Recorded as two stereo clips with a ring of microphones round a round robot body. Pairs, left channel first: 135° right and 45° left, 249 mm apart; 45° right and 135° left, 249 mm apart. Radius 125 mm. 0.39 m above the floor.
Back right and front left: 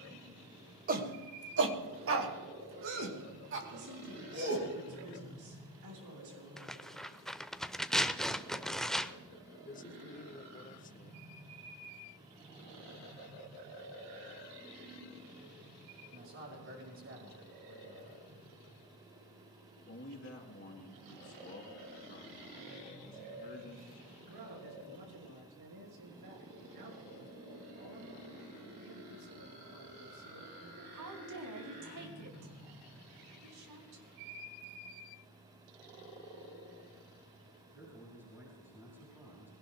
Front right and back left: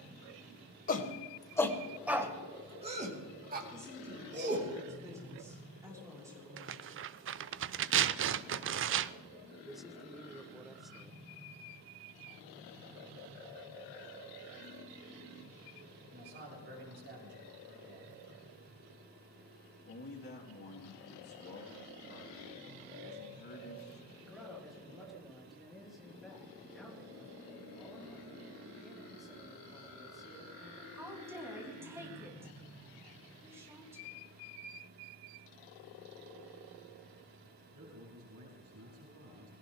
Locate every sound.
0.9 s a shout: straight ahead, 1.9 m; by 4.7 s 90° left, 4 m
3.7 s a woman speaking: 55° left, 7 m
6.6 s tearing paper: 135° left, 0.5 m
9.6 s a man speaking: 135° right, 1.0 m
16.1 s a man speaking: 85° left, 6 m
19.9 s a man speaking: 75° right, 3 m
24.2 s a man speaking: 45° left, 5.5 m
30.9 s a woman speaking: 55° left, 4 m
37.7 s a man speaking: 125° left, 6.5 m